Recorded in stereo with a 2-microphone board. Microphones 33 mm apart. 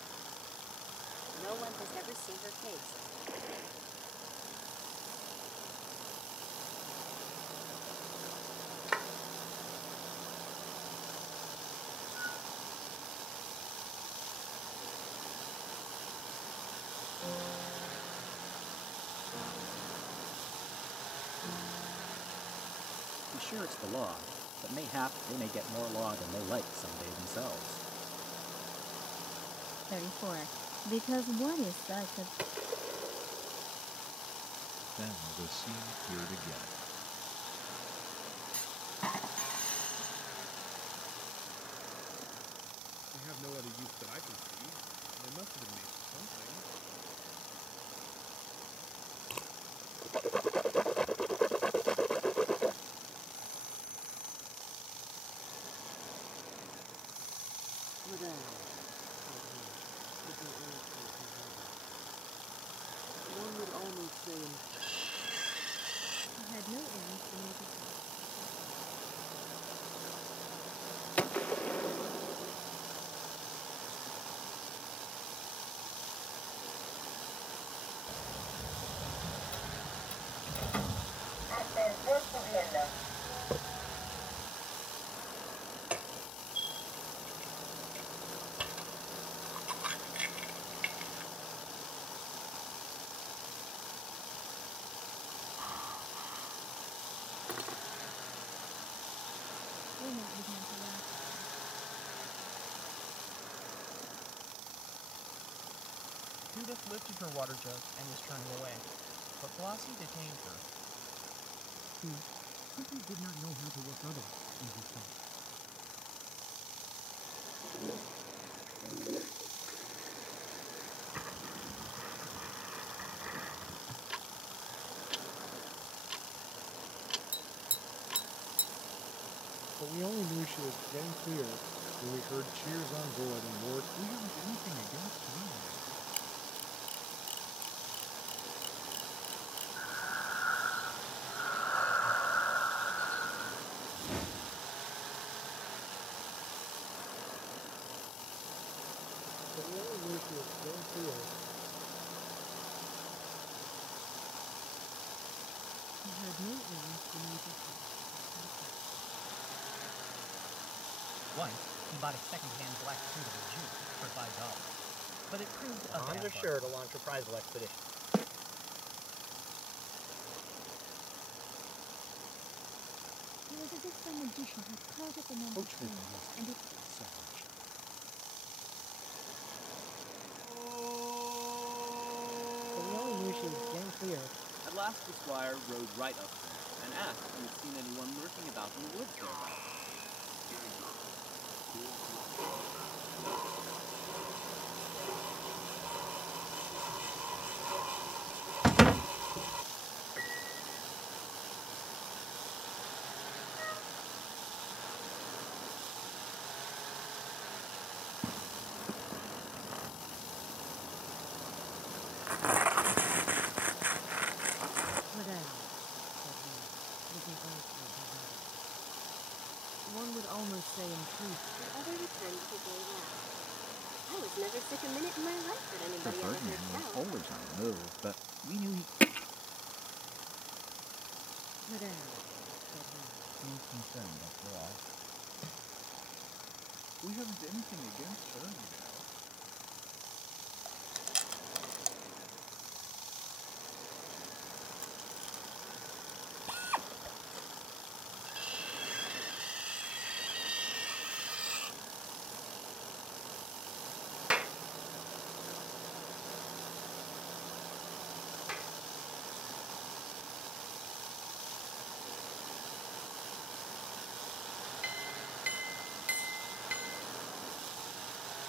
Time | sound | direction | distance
1.3 | a woman speaking | 10° left (ahead or behind) | ?
3.3 | a gunshot | 65° right (ahead or behind) | ?
8.9 | a clap | 20° right (ahead or behind) | ?
12.1 | a flute | 80° right | ?
17.2 | a piano | 20° left (ahead or behind) | ?
23.3 | a man speaking | 15° right (ahead or behind) | ?
29.9 | a woman speaking | 65° left (ahead or behind) | ?
32.4 | a gunshot | 45° right (ahead or behind) | ?
35.0 | a man speaking | 5° right (ahead or behind) | ?
38.5 | a clunk | 40° left (ahead or behind) | ?
43.1 | a man speaking | 65° right (ahead or behind) | ?
49.3 | a whoosh | 20° left (ahead or behind) | ?
53.3 | a doorbell | 30° right (ahead or behind) | ?
58.0 | a woman speaking | 35° right (ahead or behind) | ?
64.7 | cutlery clinking | 30° right (ahead or behind) | ?
66.4 | a woman speaking | 80° left | ?
71.2 | a gunshot | 55° left (ahead or behind) | ?
78.1 | a sliding door | 45° left (ahead or behind) | ?
83.5 | a crack | 45° right (ahead or behind) | ?
95.6 | breathing | 60° right (ahead or behind) | ?
97.5 | cutlery clinking | 75° right (ahead or behind) | ?
100.0 | a woman speaking | 5° left (ahead or behind) | ?
106.5 | a woman speaking | 20° left (ahead or behind) | ?
112.0 | a man speaking | 75° left (ahead or behind) | ?
117.6 | a toilet flushing | 20° right (ahead or behind) | ?
121.1 | writing | 40° right (ahead or behind) | ?
123.9 | ticking | 25° right (ahead or behind) | ?
127.3 | tapping | 50° right (ahead or behind) | ?
129.8 | a man speaking | centre (ahead or behind) | ?
134.0 | a man speaking | 20° left (ahead or behind) | ?
136.1 | a camera shutter | 60° left (ahead or behind) | ?
139.8 | breathing | 65° left (ahead or behind) | ?
143.9 | a whoosh | 20° left (ahead or behind) | ?
149.6 | a man speaking | 25° left (ahead or behind) | ?
156.0 | a woman speaking | 20° left (ahead or behind) | ?
161.3 | a man speaking | 35° right (ahead or behind) | ?
165.9 | a man speaking | 50° right (ahead or behind) | ?
168.1 | a bird | 15° right (ahead or behind) | ?
173.5 | a woman speaking | 25° left (ahead or behind) | ?
175.6 | a man speaking | 5° right (ahead or behind) | ?
180.4 | singing | 30° right (ahead or behind) | ?
182.8 | a man speaking | 30° right (ahead or behind) | ?
184.7 | a man speaking | 45° right (ahead or behind) | ?
189.2 | an alarm | 50° right (ahead or behind) | ?
192.4 | dishes clattering | 70° right (ahead or behind) | ?
198.6 | a door slam | 10° right (ahead or behind) | ?
200.2 | a piano | 5° right (ahead or behind) | ?
203.6 | a flute | 50° left (ahead or behind) | ?
208.2 | tearing paper | 75° right (ahead or behind) | ?
215.1 | a woman speaking | 45° right (ahead or behind) | ?
221.6 | a woman speaking | 70° right (ahead or behind) | ?
226.0 | a man speaking | 80° right | ?
229.0 | hammering | 50° left (ahead or behind) | ?
231.7 | a woman speaking | 60° left (ahead or behind) | ?
233.4 | a man speaking | 80° right | ?
235.4 | a snare drum | 20° left (ahead or behind) | ?
237.0 | a man speaking | 50° left (ahead or behind) | ?
240.7 | chewing | 25° right (ahead or behind) | ?
246.5 | a drill | 80° right | ?
248.3 | cutlery clinking | 40° right (ahead or behind) | ?
254.3 | a clap | 40° right (ahead or behind) | ?
258.5 | a clap | 25° right (ahead or behind) | ?
264.8 | a clink | 55° right (ahead or behind) | ?